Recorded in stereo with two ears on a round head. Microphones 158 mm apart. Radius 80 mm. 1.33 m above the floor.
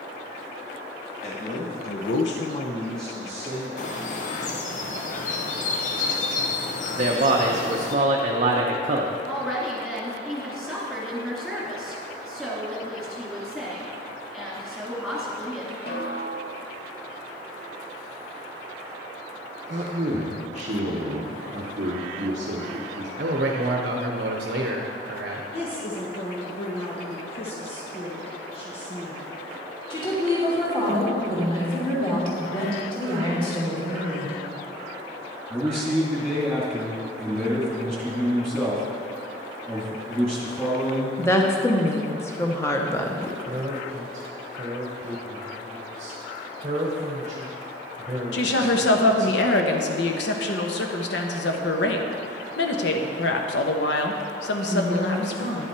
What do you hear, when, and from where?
1.2 s a man speaking: 40° left (ahead or behind), 1.9 m; by 3.7 s 10° right (ahead or behind), 2 m
3.8 s a bird: 50° left (ahead or behind), 0.9 m
7.0 s a man speaking: 45° right (ahead or behind), 0.8 m
9.2 s a woman speaking: 5° left (ahead or behind), 2 m
15.9 s a snare drum: 65° left (ahead or behind), 1.7 m
19.7 s a man speaking: 50° right (ahead or behind), 1.0 m
23.2 s a man speaking: 55° right (ahead or behind), 0.8 m
25.5 s a woman speaking: 35° left (ahead or behind), 1.2 m
29.9 s a woman speaking: 30° left (ahead or behind), 2.5 m
35.5 s a man speaking: 5° left (ahead or behind), 2 m
41.2 s a woman speaking: 15° left (ahead or behind), 0.9 m
43.5 s a man speaking: 25° right (ahead or behind), 1.0 m
48.3 s a woman speaking: 70° left (ahead or behind), 1.0 m
54.7 s a woman speaking: 60° left (ahead or behind), 1.1 m